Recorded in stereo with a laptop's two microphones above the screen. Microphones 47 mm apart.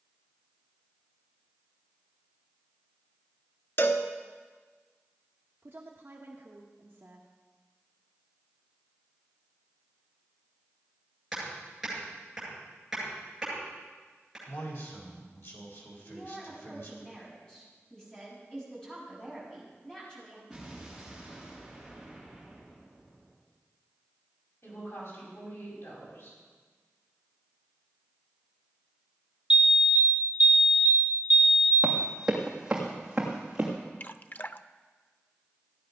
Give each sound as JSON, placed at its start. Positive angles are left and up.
{"t": 3.8, "sound": "a cowbell", "side_deg": 55, "distance_m": 1.4}
{"t": 5.6, "sound": "a woman speaking", "side_deg": -50, "distance_m": 1.1}
{"t": 11.3, "sound": "hammering", "side_deg": 0, "distance_m": 8.5}
{"t": 14.5, "sound": "a man speaking", "side_deg": 65, "distance_m": 4.5}
{"t": 16.1, "sound": "a woman speaking", "side_deg": 20, "distance_m": 6.0}
{"t": 20.5, "sound": "an explosion", "side_deg": 5, "distance_m": 7.0}
{"t": 24.6, "sound": "a woman speaking", "side_deg": 70, "distance_m": 7.0}
{"t": 29.5, "sound": "a fire alarm", "side_deg": -20, "distance_m": 1.4}
{"t": 31.8, "sound": "running footsteps", "side_deg": -10, "distance_m": 1.8}
{"t": 34.0, "sound": "dripping", "side_deg": 40, "distance_m": 0.5}